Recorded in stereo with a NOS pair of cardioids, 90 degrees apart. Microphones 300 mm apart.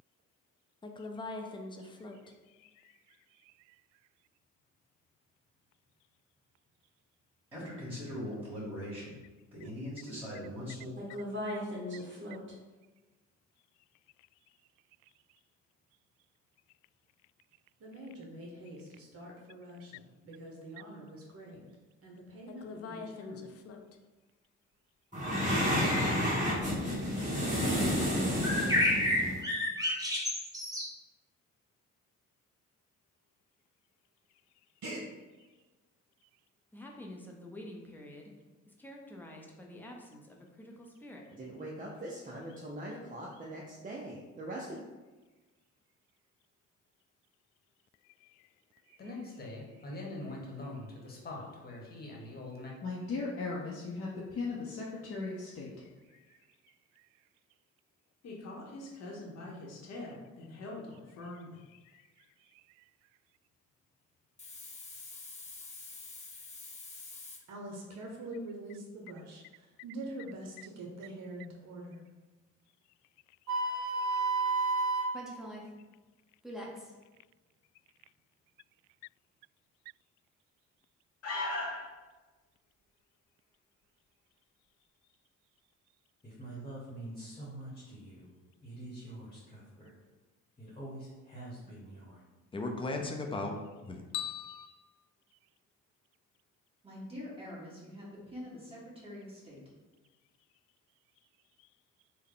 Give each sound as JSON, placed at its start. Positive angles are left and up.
{"t": 0.8, "sound": "a woman speaking", "azimuth_deg": 15, "distance_m": 0.5}
{"t": 7.5, "sound": "a man speaking", "azimuth_deg": -5, "distance_m": 1.8}
{"t": 11.0, "sound": "a woman speaking", "azimuth_deg": -40, "distance_m": 1.1}
{"t": 17.8, "sound": "a woman speaking", "azimuth_deg": -50, "distance_m": 1.0}
{"t": 22.5, "sound": "a woman speaking", "azimuth_deg": 50, "distance_m": 0.6}
{"t": 25.1, "sound": "breathing", "azimuth_deg": -25, "distance_m": 1.8}
{"t": 28.4, "sound": "a bird", "azimuth_deg": -10, "distance_m": 0.9}
{"t": 34.8, "sound": "a gasp", "azimuth_deg": -60, "distance_m": 1.4}
{"t": 36.7, "sound": "a woman speaking", "azimuth_deg": 5, "distance_m": 0.6}
{"t": 41.3, "sound": "a man speaking", "azimuth_deg": -30, "distance_m": 0.5}
{"t": 49.0, "sound": "a man speaking", "azimuth_deg": 30, "distance_m": 1.1}
{"t": 52.8, "sound": "a woman speaking", "azimuth_deg": 45, "distance_m": 0.7}
{"t": 58.2, "sound": "a woman speaking", "azimuth_deg": 60, "distance_m": 0.9}
{"t": 64.4, "sound": "a hiss", "azimuth_deg": 20, "distance_m": 0.7}
{"t": 67.5, "sound": "a woman speaking", "azimuth_deg": -60, "distance_m": 0.8}
{"t": 73.5, "sound": "a flute", "azimuth_deg": -70, "distance_m": 0.7}
{"t": 75.1, "sound": "a woman speaking", "azimuth_deg": 0, "distance_m": 0.9}
{"t": 81.2, "sound": "an alarm", "azimuth_deg": 55, "distance_m": 1.1}
{"t": 86.2, "sound": "a man speaking", "azimuth_deg": 15, "distance_m": 1.2}
{"t": 92.5, "sound": "a man speaking", "azimuth_deg": 15, "distance_m": 0.6}
{"t": 94.1, "sound": "a bell", "azimuth_deg": 70, "distance_m": 0.5}
{"t": 96.8, "sound": "a woman speaking", "azimuth_deg": -20, "distance_m": 1.6}